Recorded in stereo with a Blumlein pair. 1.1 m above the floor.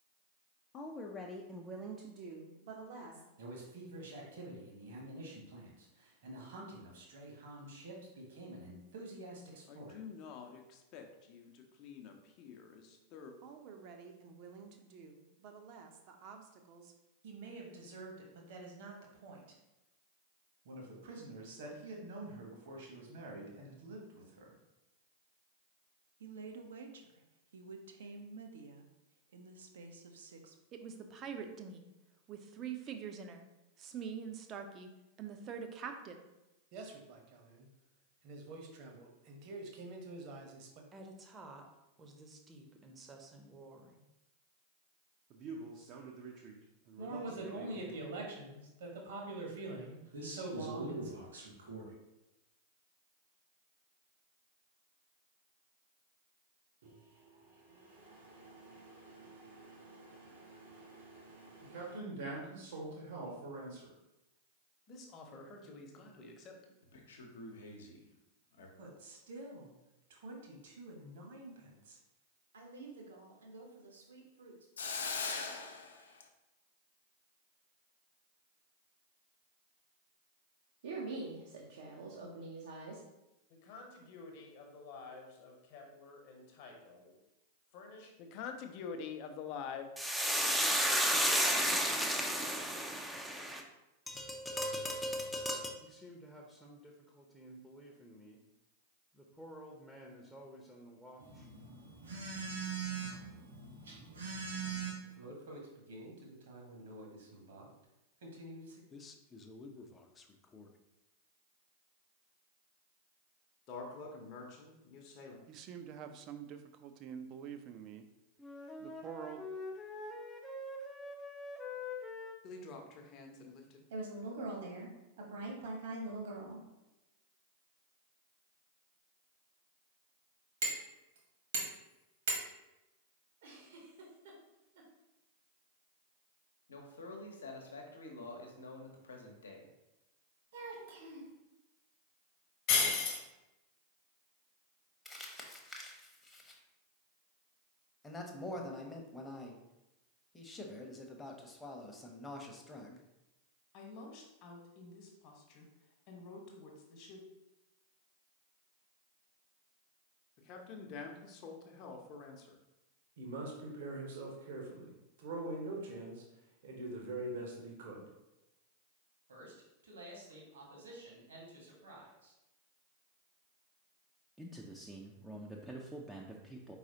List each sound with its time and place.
0.7 s a woman speaking: 35° left, 0.6 m; by 3.3 s 65° right, 1.1 m
3.4 s a man speaking: 60° right, 1.5 m
9.7 s a woman speaking: 40° left, 0.7 m
13.4 s a woman speaking: 40° right, 0.7 m
17.2 s a woman speaking: 55° right, 1.3 m
20.6 s a man speaking: 55° right, 1.4 m
26.2 s a woman speaking: 65° right, 0.7 m
30.7 s a woman speaking: 30° right, 0.6 m
36.7 s a man speaking: 45° right, 1.0 m
40.9 s a woman speaking: 20° right, 0.8 m
45.3 s a man speaking: 40° right, 0.6 m
47.0 s a man speaking: 60° right, 1.4 m
50.1 s a man speaking: 65° right, 2 m
56.8 s a microwave: 65° right, 1.8 m
61.6 s a man speaking: 70° right, 1.4 m
64.9 s a man speaking: 35° left, 1.0 m
66.8 s a man speaking: 60° left, 0.9 m
68.8 s a woman speaking: 60° right, 1.4 m
72.5 s a woman speaking: 70° right, 1.2 m
74.8 s a hiss: 65° left, 0.5 m
80.8 s a woman speaking: 60° right, 0.8 m
83.5 s a man speaking: 50° left, 1.2 m
88.2 s a man speaking: 45° left, 0.5 m
90.0 s frying: straight ahead, 0.5 m
94.1 s tapping: 10° left, 0.6 m
95.8 s a man speaking: 5° left, 0.8 m
101.2 s a phone buzzing: 65° right, 1.9 m
105.0 s a man speaking: 60° right, 1.5 m
108.9 s a man speaking: 20° left, 0.6 m
113.7 s a man speaking: 35° left, 0.9 m
115.5 s a man speaking: 35° right, 0.5 m
118.4 s a flute: 15° left, 0.7 m
122.4 s a woman speaking: 40° left, 0.9 m
123.9 s a woman speaking: 60° right, 1.4 m
130.6 s hammering: 60° right, 1.4 m
133.4 s a giggle: 60° right, 1.2 m
136.7 s a man speaking: 70° left, 0.9 m
140.5 s a child speaking: 60° right, 1.5 m
142.7 s breaking glass: 35° left, 1.1 m
145.1 s crumpling: 10° left, 0.9 m
148.0 s a man speaking: 10° left, 0.9 m
153.7 s a woman speaking: 40° left, 1.2 m
160.4 s a man speaking: 40° left, 0.8 m
163.2 s a man speaking: 55° right, 1.1 m
169.3 s a man speaking: 70° right, 1.8 m
174.4 s a man speaking: 5° right, 0.5 m